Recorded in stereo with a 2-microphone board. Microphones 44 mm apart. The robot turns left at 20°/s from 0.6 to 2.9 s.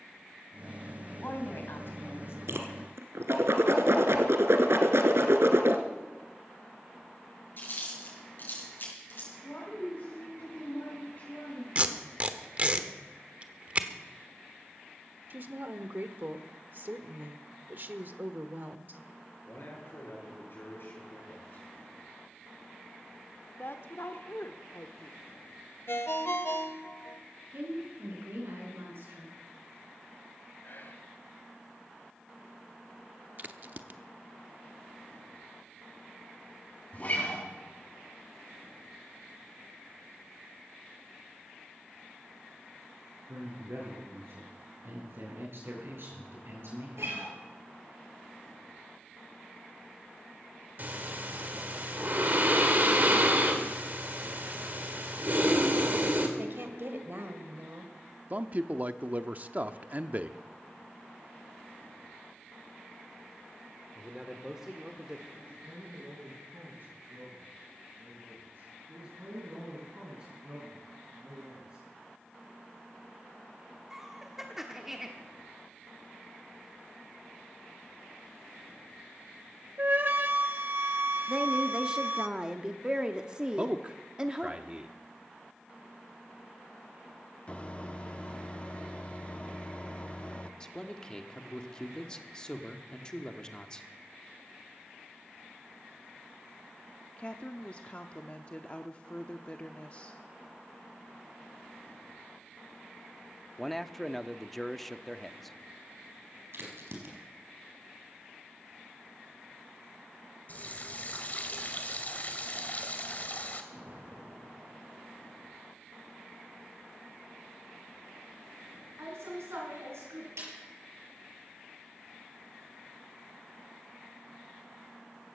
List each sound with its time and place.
1.1 s a woman speaking: 45° left (ahead or behind), 3 m; by 2.4 s 70° left (ahead or behind), 3 m
2.5 s a whoosh: 80° right, 1.6 m; by 5.8 s 75° right (ahead or behind), 1.6 m
7.6 s chewing: 50° left (ahead or behind), 7 m
9.4 s a woman speaking: 45° left (ahead or behind), 5 m
11.8 s tape being pulled: 35° right (ahead or behind), 1.2 m
15.3 s a woman speaking: 50° right (ahead or behind), 1.3 m
19.5 s a man speaking: 55° left (ahead or behind), 7 m
23.6 s a woman speaking: 60° left (ahead or behind), 1.2 m
25.9 s a ringtone: 75° left (ahead or behind), 1.3 m
27.5 s a woman speaking: 70° right (ahead or behind), 8 m
30.6 s whispering: 50° left (ahead or behind), 4 m
33.4 s a crack: 45° right (ahead or behind), 0.8 m
36.9 s a guitar: 35° left (ahead or behind), 5 m
43.3 s a man speaking: 60° right (ahead or behind), 8.5 m
47.0 s a guitar: 75° right (ahead or behind), 6.5 m
50.8 s breathing: 45° right (ahead or behind), 2 m
56.4 s a woman speaking: 60° right (ahead or behind), 2.5 m
58.3 s a man speaking: 40° right (ahead or behind), 0.7 m
64.0 s a man speaking: 15° right (ahead or behind), 1.4 m
65.3 s a man speaking: 50° right (ahead or behind), 6 m
68.9 s a man speaking: 30° right (ahead or behind), 4.5 m
73.9 s laughter: 10° right (ahead or behind), 1.2 m
79.8 s a flute: 50° right (ahead or behind), 0.6 m
81.3 s a woman speaking: 20° right (ahead or behind), 0.9 m
83.6 s a man speaking: 25° right (ahead or behind), 0.7 m
87.5 s a microwave: 30° left (ahead or behind), 0.6 m
90.6 s a man speaking: 20° left (ahead or behind), 1.2 m
97.2 s a woman speaking: 30° left (ahead or behind), 0.8 m
103.6 s a man speaking: 5° left (ahead or behind), 0.6 m
106.5 s a crack: 65° right (ahead or behind), 4 m
110.5 s a running tap: 40° left (ahead or behind), 1.8 m
113.7 s an explosion: 50° right (ahead or behind), 7 m
119.0 s a woman speaking: 80° right, 7 m
120.4 s a snare drum: 85° right, 8.5 m